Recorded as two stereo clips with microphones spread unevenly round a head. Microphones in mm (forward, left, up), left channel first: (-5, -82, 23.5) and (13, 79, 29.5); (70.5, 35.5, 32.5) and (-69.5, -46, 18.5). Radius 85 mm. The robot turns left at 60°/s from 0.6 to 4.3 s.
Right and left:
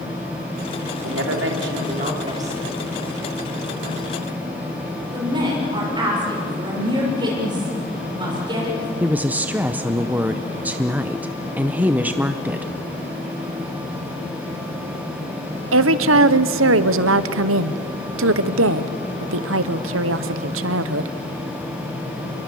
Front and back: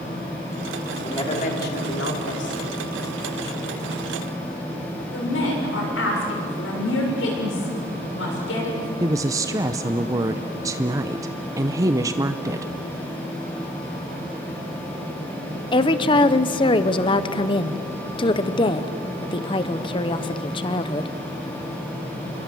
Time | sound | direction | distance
1.0 | a woman speaking | 100° left | 3.5 m
5.1 | a woman speaking | 20° left | 7.5 m
9.0 | a woman speaking | 150° left | 0.6 m
15.7 | a woman speaking | 90° left | 0.9 m